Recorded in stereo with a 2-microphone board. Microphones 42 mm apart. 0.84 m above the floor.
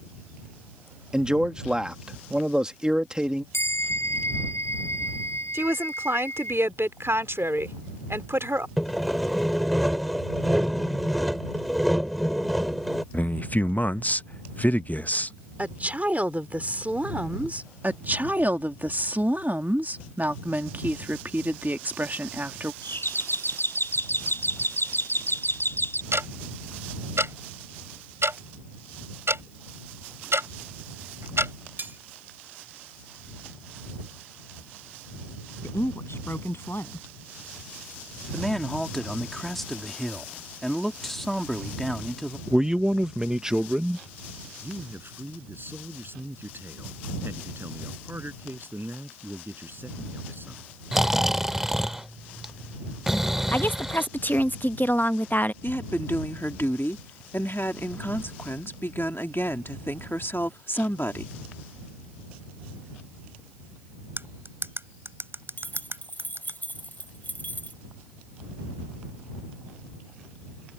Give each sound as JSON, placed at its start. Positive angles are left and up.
{"t": 1.1, "sound": "a man speaking", "side_deg": -20}
{"t": 3.5, "sound": "a bell", "side_deg": 85}
{"t": 5.5, "sound": "a woman speaking", "side_deg": -75}
{"t": 8.8, "sound": "sawing", "side_deg": 0}
{"t": 13.1, "sound": "a man speaking", "side_deg": 40}
{"t": 15.6, "sound": "a woman speaking", "side_deg": -35}
{"t": 17.8, "sound": "a woman speaking", "side_deg": -45}
{"t": 22.8, "sound": "a doorbell", "side_deg": 60}
{"t": 26.1, "sound": "ticking", "side_deg": -80}
{"t": 31.8, "sound": "cutlery clinking", "side_deg": -50}
{"t": 35.6, "sound": "a woman speaking", "side_deg": 75}
{"t": 38.3, "sound": "a man speaking", "side_deg": 5}
{"t": 42.5, "sound": "a man speaking", "side_deg": -15}
{"t": 44.6, "sound": "a man speaking", "side_deg": -60}
{"t": 50.9, "sound": "snoring", "side_deg": -5}
{"t": 53.5, "sound": "a woman speaking", "side_deg": 45}
{"t": 55.6, "sound": "a woman speaking", "side_deg": 60}
{"t": 64.2, "sound": "cutlery clinking", "side_deg": -65}
{"t": 65.6, "sound": "keys jangling", "side_deg": 45}